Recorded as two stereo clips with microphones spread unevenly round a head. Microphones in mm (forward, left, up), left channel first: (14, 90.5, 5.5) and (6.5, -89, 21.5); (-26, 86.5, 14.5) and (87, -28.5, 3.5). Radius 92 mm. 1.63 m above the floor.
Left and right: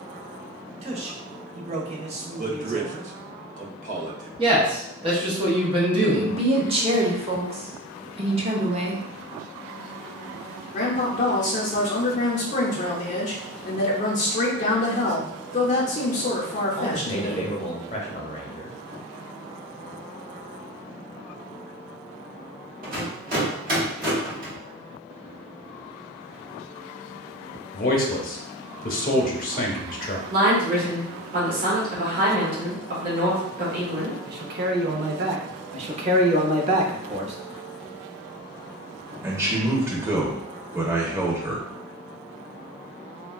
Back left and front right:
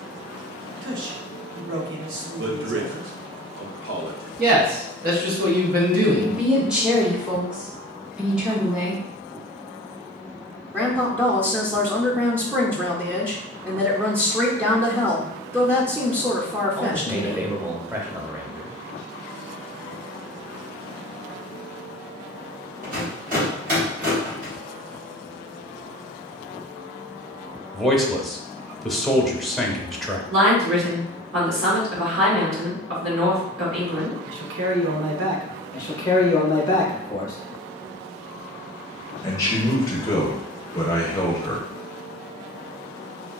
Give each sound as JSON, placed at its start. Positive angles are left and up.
{"t": 0.8, "sound": "a man speaking", "azimuth_deg": -35, "distance_m": 0.8}
{"t": 2.4, "sound": "a man speaking", "azimuth_deg": -40, "distance_m": 0.6}
{"t": 4.4, "sound": "a man speaking", "azimuth_deg": -45, "distance_m": 0.7}
{"t": 6.1, "sound": "a woman speaking", "azimuth_deg": -135, "distance_m": 0.6}
{"t": 10.7, "sound": "a woman speaking", "azimuth_deg": 35, "distance_m": 0.6}
{"t": 16.8, "sound": "a man speaking", "azimuth_deg": 30, "distance_m": 0.8}
{"t": 22.8, "sound": "a rattle", "azimuth_deg": -80, "distance_m": 1.1}
{"t": 27.7, "sound": "a man speaking", "azimuth_deg": 45, "distance_m": 0.7}
{"t": 30.3, "sound": "a woman speaking", "azimuth_deg": -50, "distance_m": 1.2}
{"t": 34.2, "sound": "a man speaking", "azimuth_deg": -55, "distance_m": 0.7}
{"t": 35.7, "sound": "a man speaking", "azimuth_deg": -150, "distance_m": 0.5}
{"t": 39.2, "sound": "a man speaking", "azimuth_deg": -160, "distance_m": 0.6}